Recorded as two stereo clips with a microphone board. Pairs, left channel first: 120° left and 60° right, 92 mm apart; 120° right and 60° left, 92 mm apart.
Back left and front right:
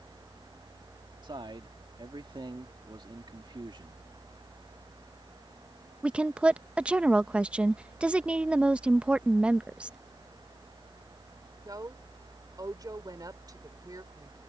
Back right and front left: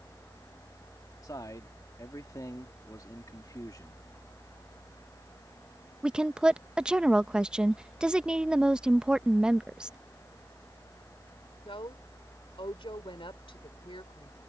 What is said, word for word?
Outside, everything was in confusion. We can put a general question designating the most important members. So, Ojo went up to the queer country.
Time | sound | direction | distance
1.2 | a man speaking | 75° right | ?
6.0 | a woman speaking | 5° right | ?
11.7 | a woman speaking | 105° right | ?